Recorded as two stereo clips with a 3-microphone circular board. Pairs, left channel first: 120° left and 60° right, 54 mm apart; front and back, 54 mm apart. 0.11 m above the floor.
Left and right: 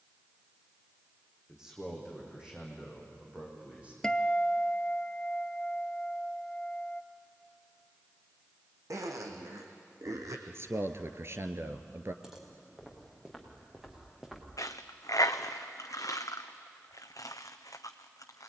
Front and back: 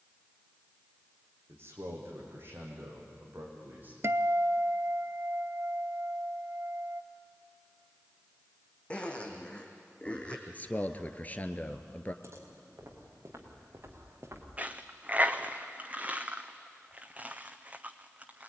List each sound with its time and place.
1.5 s a man speaking: 140° right, 6.5 m; by 3.9 s 125° right, 7.5 m
4.0 s a guitar: 165° right, 0.7 m
8.9 s a zipper: 70° right, 3 m
10.5 s a man speaking: 50° right, 1.5 m
12.2 s footsteps: 140° right, 5.5 m
14.6 s a dropped coin: 115° left, 1.3 m